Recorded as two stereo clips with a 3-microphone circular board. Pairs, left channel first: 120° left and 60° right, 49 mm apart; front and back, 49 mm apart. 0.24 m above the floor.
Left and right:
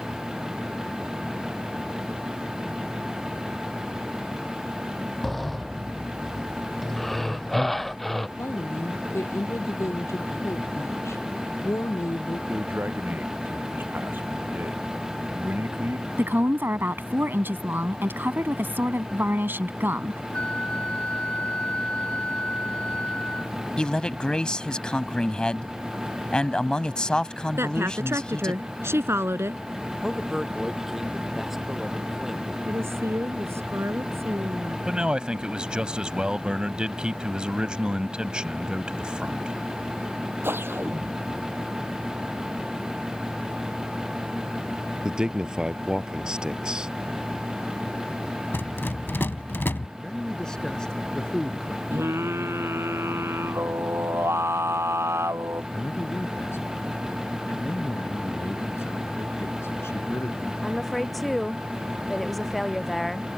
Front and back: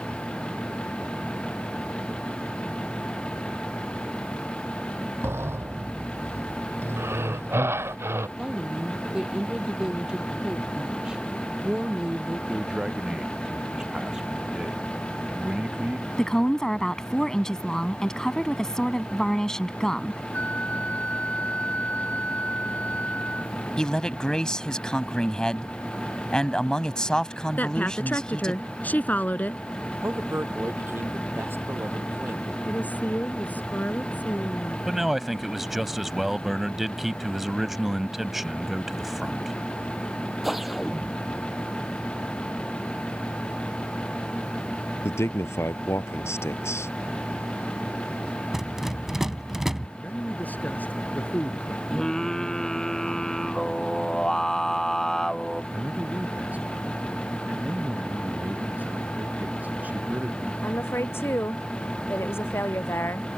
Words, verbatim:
The cones are about four inches long and covered with a sort of varnish and gum. He let it grace his conquering head, and among its soft convolutions... That path attracted her. She followed it. Helga Bergboy became the best beloved flame. It is sealed with scarlet sand. But now I think it was just as well Bernard did keep to his original intention and go to the front. The dignified walking sticks. Then we discussed the food club. I'm afraid, too, that it was a failure there.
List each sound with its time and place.
5.2 s a sliding door: 150° right
7.0 s breathing: 155° right
8.4 s a woman speaking: 105° left
12.5 s a man speaking: 105° right
16.2 s a woman speaking: 75° right
20.3 s a flute: 55° left
23.8 s a man speaking: 60° left
27.6 s a woman speaking: 50° right
30.0 s a man speaking: 145° right
32.6 s a woman speaking: 50° right
34.9 s a man speaking: 100° right
40.4 s a whoosh: 95° right
45.0 s a man speaking: 15° left
48.5 s a rattle: 100° left
50.0 s a man speaking: 45° left
51.9 s singing: 80° right
55.7 s a man speaking: 130° left
60.6 s a woman speaking: 30° left